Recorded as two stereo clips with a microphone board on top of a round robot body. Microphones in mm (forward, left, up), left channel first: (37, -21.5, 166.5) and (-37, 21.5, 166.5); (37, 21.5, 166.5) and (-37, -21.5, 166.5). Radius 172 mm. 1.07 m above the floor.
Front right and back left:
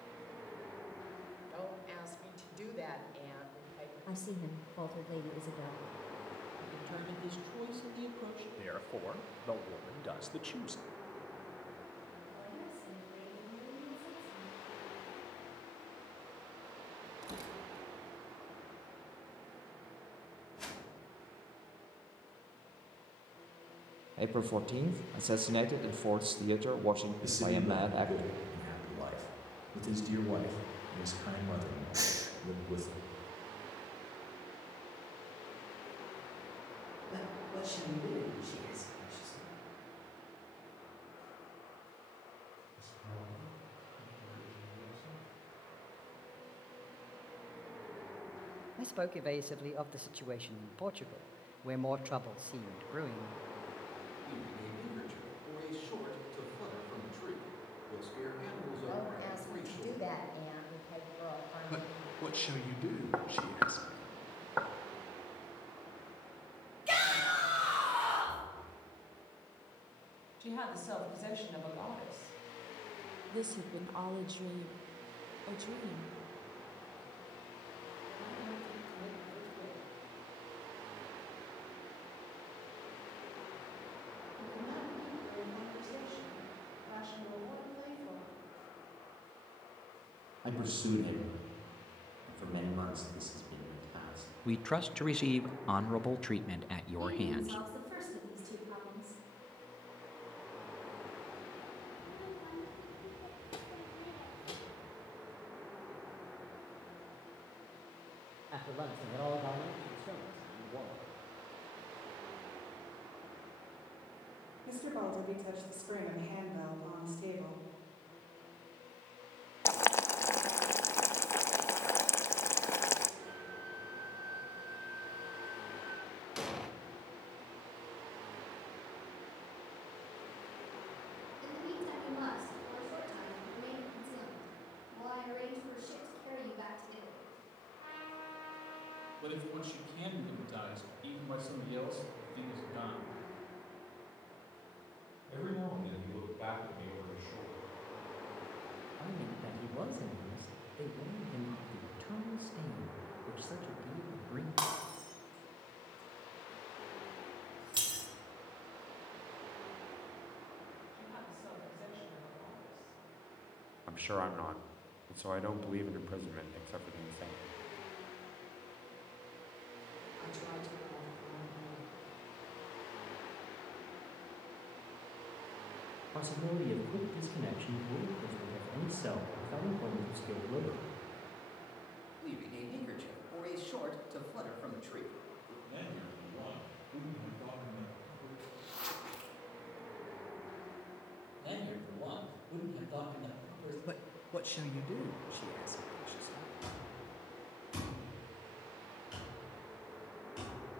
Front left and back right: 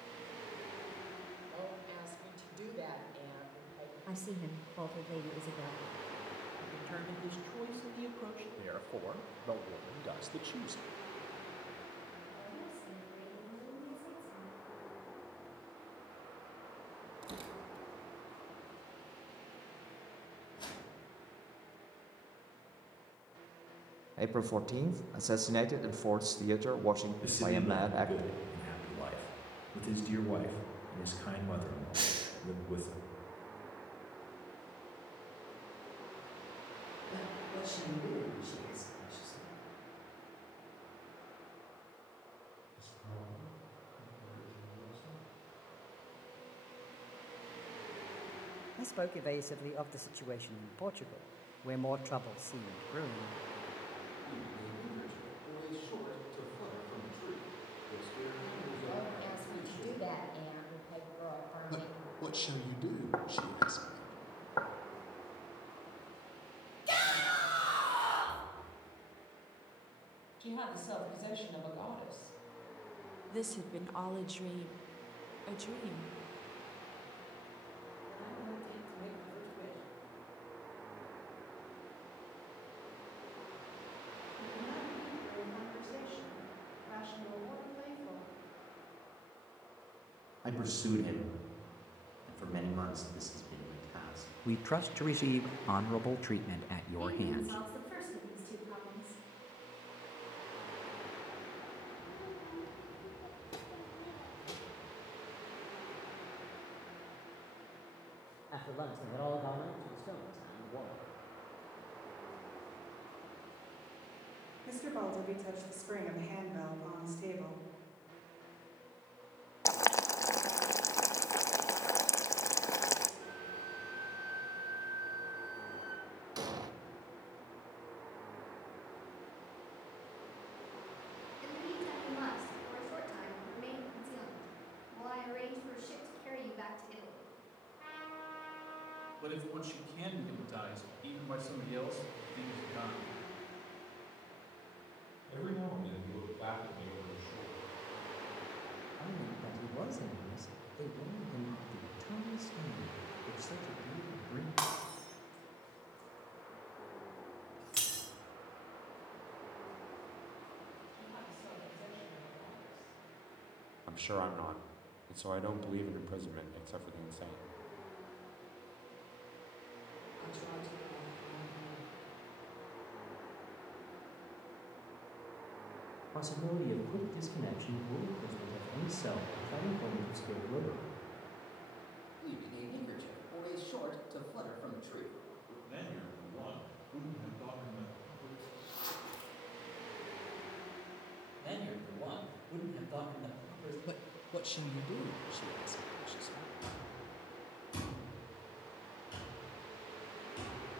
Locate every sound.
1.5 s a woman speaking: 125° right, 1.8 m
4.1 s a woman speaking: 70° right, 0.8 m
6.6 s a man speaking: 140° left, 1.5 m
8.6 s a man speaking: 115° right, 0.7 m
12.2 s a woman speaking: 70° left, 3 m
17.2 s tearing paper: 165° right, 1.6 m
20.6 s a whoosh: 55° left, 2 m
24.2 s a man speaking: 165° left, 0.6 m
27.2 s a man speaking: 100° left, 1.6 m
31.9 s breathing: 165° right, 1.1 m
37.1 s a man speaking: 65° left, 5 m
42.8 s a man speaking: 40° left, 6.5 m
48.8 s a man speaking: 80° left, 0.6 m
54.2 s a man speaking: 55° left, 3 m
58.9 s a woman speaking: 20° left, 1.4 m
61.7 s a man speaking: 40° left, 1.3 m
63.1 s knocking: 75° left, 0.8 m
66.9 s a shout: 70° left, 5.5 m
70.4 s a woman speaking: 35° left, 3 m
73.3 s a woman speaking: 120° left, 0.9 m
78.1 s a man speaking: 95° left, 3 m
84.4 s a woman speaking: 105° left, 3.5 m
90.4 s a man speaking: 165° left, 2 m
94.5 s a man speaking: 45° left, 0.6 m
97.0 s a woman speaking: 100° left, 3 m
102.0 s a child speaking: 20° left, 0.9 m
108.5 s a man speaking: 85° left, 1.0 m
114.7 s a woman speaking: 155° left, 4 m
119.7 s boiling: 10° left, 0.6 m
123.2 s a flute: 170° left, 2.5 m
126.4 s an explosion: 125° right, 0.7 m
131.4 s a woman speaking: 110° left, 2.5 m
137.8 s a trumpet: 115° left, 5 m
139.2 s a man speaking: 155° left, 3 m
145.3 s a man speaking: 40° left, 7 m
149.0 s a man speaking: 80° left, 1.7 m
154.6 s breaking glass: 115° left, 2 m
160.9 s a woman speaking: 75° left, 6 m
163.9 s a man speaking: 140° right, 1.0 m
170.2 s a woman speaking: 55° left, 4 m
176.1 s a man speaking: 80° left, 1.7 m
182.2 s a man speaking: 65° left, 2.5 m
185.7 s a man speaking: 140° left, 2 m
188.4 s a zipper: 65° left, 1.5 m
191.4 s a man speaking: 150° left, 4.5 m
193.9 s a man speaking: 40° left, 0.6 m
196.6 s an alarm clock: 70° left, 6 m